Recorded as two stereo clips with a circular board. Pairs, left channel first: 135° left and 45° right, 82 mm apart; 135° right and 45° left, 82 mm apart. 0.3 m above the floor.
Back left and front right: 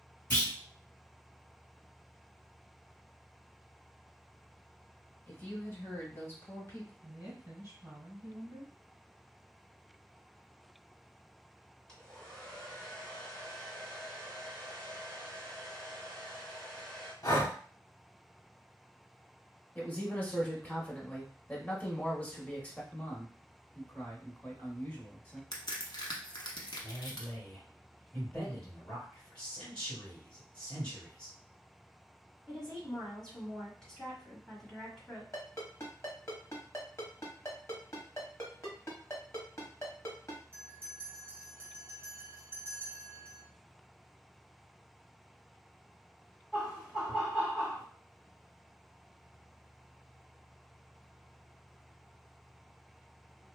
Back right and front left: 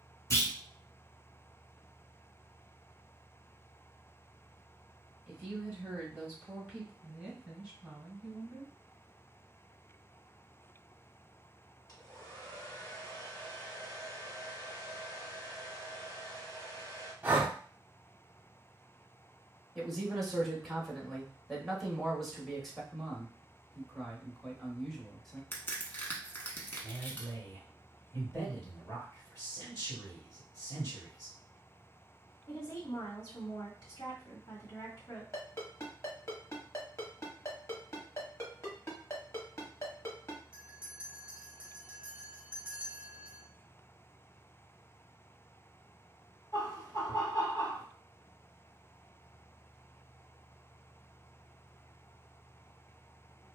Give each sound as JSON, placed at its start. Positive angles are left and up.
{"t": 0.3, "sound": "a clunk", "azimuth_deg": -160, "distance_m": 1.9}
{"t": 5.3, "sound": "a woman speaking", "azimuth_deg": 110, "distance_m": 1.3}
{"t": 7.0, "sound": "a woman speaking", "azimuth_deg": -25, "distance_m": 1.4}
{"t": 11.9, "sound": "a hair dryer", "azimuth_deg": -150, "distance_m": 1.4}
{"t": 17.2, "sound": "breathing", "azimuth_deg": 110, "distance_m": 0.8}
{"t": 19.8, "sound": "a man speaking", "azimuth_deg": 135, "distance_m": 0.9}
{"t": 22.9, "sound": "a man speaking", "azimuth_deg": 145, "distance_m": 0.9}
{"t": 25.5, "sound": "a crack", "azimuth_deg": 165, "distance_m": 0.7}
{"t": 26.8, "sound": "a man speaking", "azimuth_deg": -160, "distance_m": 1.7}
{"t": 32.5, "sound": "a woman speaking", "azimuth_deg": -145, "distance_m": 1.5}
{"t": 35.3, "sound": "a ringtone", "azimuth_deg": 180, "distance_m": 0.9}
{"t": 40.5, "sound": "a bell", "azimuth_deg": -20, "distance_m": 1.6}
{"t": 46.5, "sound": "laughter", "azimuth_deg": -120, "distance_m": 1.3}